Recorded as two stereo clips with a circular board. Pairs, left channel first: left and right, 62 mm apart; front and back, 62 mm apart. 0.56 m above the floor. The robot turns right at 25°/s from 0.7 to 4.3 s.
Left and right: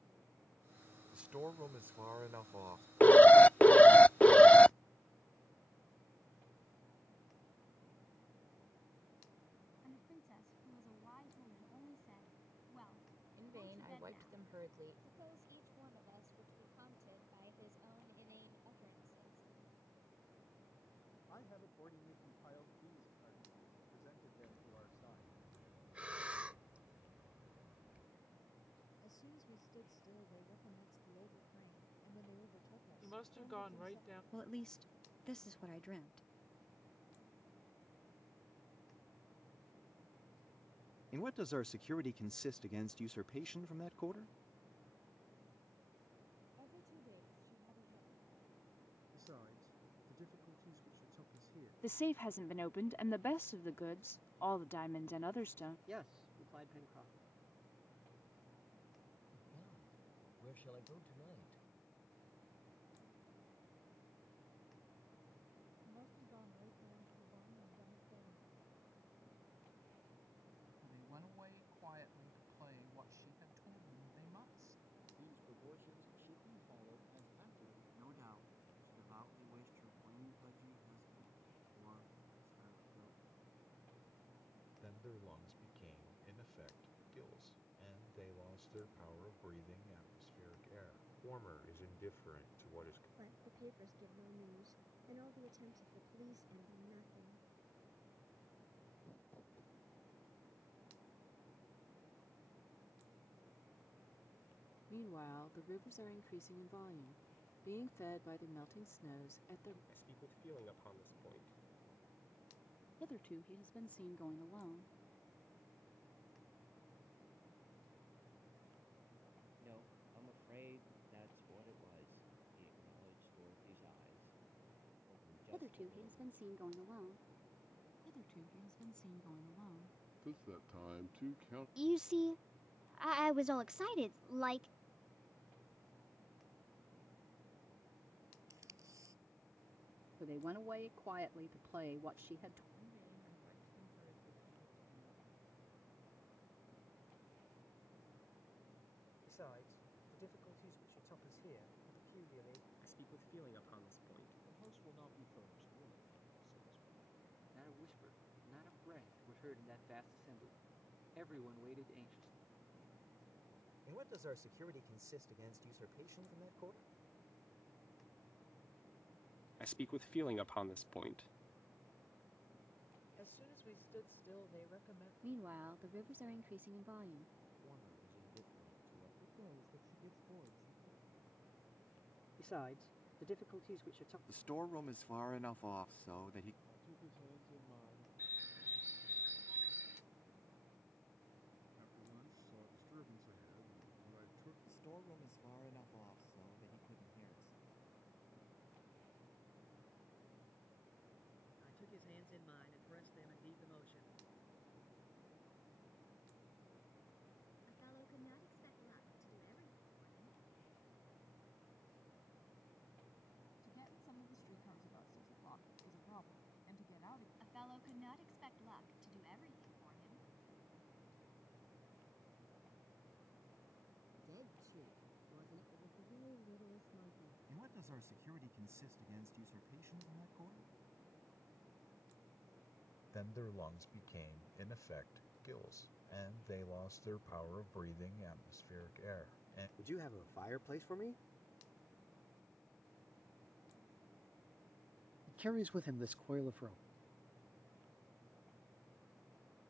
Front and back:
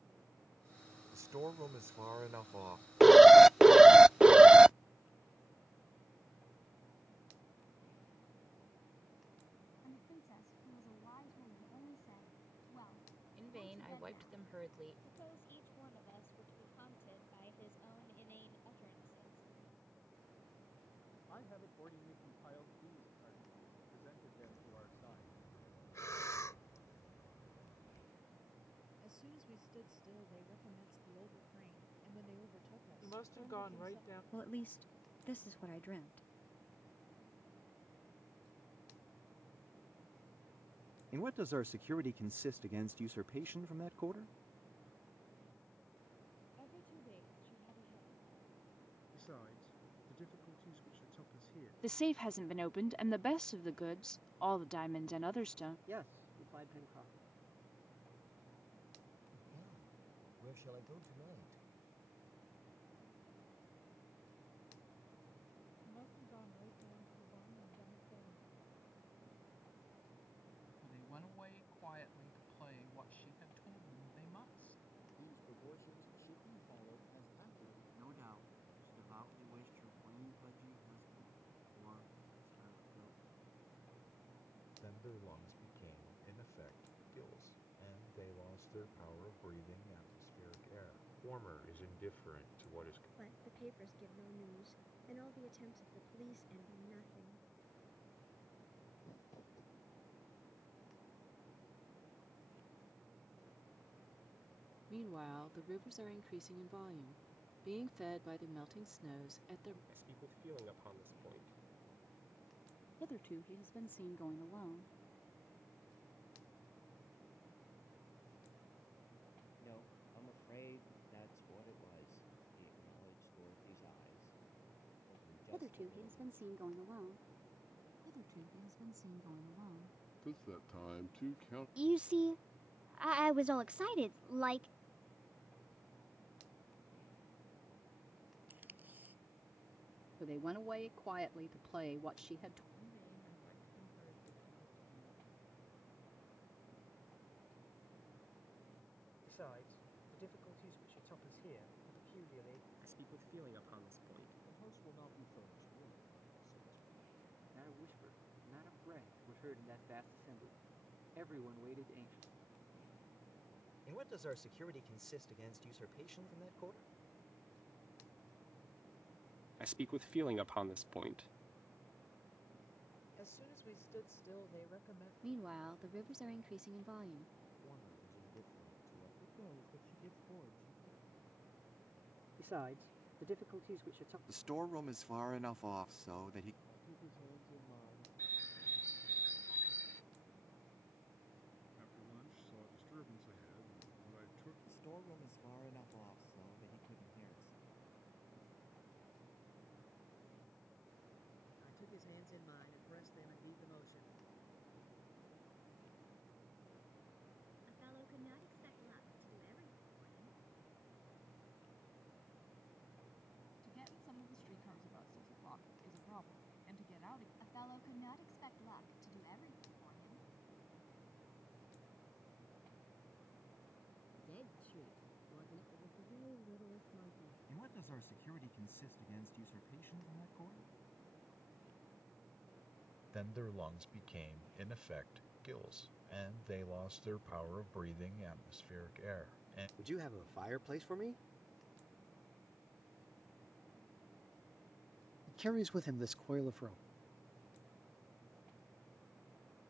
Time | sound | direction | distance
1.1 | a man speaking | 160° right | ?
3.0 | an alarm | 95° left | ?
9.8 | a woman speaking | 10° left | ?
13.4 | a woman speaking | 100° right | ?
15.0 | a woman speaking | 50° right | ?
21.3 | a man speaking | 55° left | ?
24.4 | breathing | 20° right | ?
29.0 | a woman speaking | 100° left | ?
33.0 | a woman speaking | 5° left | ?
34.3 | a woman speaking | 25° left | ?
41.1 | a man speaking | 165° left | ?
46.6 | a woman speaking | 65° right | ?
49.1 | a man speaking | 75° right | ?
51.8 | a woman speaking | 70° left | ?
55.9 | a man speaking | 165° right | ?
59.3 | a man speaking | 150° left | ?
65.8 | a woman speaking | 55° right | ?
70.8 | a woman speaking | 65° right | ?
75.2 | a man speaking | 40° right | ?
77.9 | a man speaking | 130° right | ?
84.8 | a man speaking | 5° left | ?
91.2 | a man speaking | 55° left | ?
93.2 | a woman speaking | 90° right | ?
99.0 | crumpling | 25° left | ?
104.9 | a woman speaking | 100° left | ?
109.9 | a man speaking | 135° left | ?
113.0 | a woman speaking | 35° left | ?
119.6 | a man speaking | 35° right | ?
125.5 | a woman speaking | 145° right | ?
128.1 | a woman speaking | 165° left | ?
130.2 | a man speaking | 55° right | ?
131.8 | a woman speaking | 150° right | ?
138.5 | tape being pulled | 120° right | ?
140.2 | a woman speaking | 105° right | ?
142.8 | a woman speaking | 45° right | ?
149.3 | a man speaking | 60° left | ?
152.8 | a man speaking | 135° left | ?
154.4 | a man speaking | straight ahead | ?
157.5 | a man speaking | 160° right | ?
163.9 | a man speaking | 85° right | ?
169.6 | a man speaking | 135° left | ?
173.2 | a woman speaking | 40° left | ?
175.2 | a woman speaking | 115° right | ?
177.6 | a man speaking | 35° right | ?
179.2 | a man speaking | 70° right | ?
182.4 | a man speaking | 150° left | ?
184.3 | a man speaking | 110° left | ?
186.6 | a man speaking | 15° left | ?
188.2 | a bird | 40° right | ?
191.8 | a man speaking | 100° right | ?
194.7 | a man speaking | 45° left | ?
201.6 | a man speaking | 25° left | ?
207.7 | a woman speaking | 125° left | ?
213.6 | a woman speaking | 80° left | ?
217.4 | a woman speaking | 10° right | ?
224.2 | a woman speaking | 65° right | ?
225.7 | a woman speaking | 70° left | ?
227.5 | a man speaking | 50° right | ?
233.1 | a man speaking | 105° left | ?
239.8 | a man speaking | 105° left | ?
245.3 | a man speaking | 110° right | ?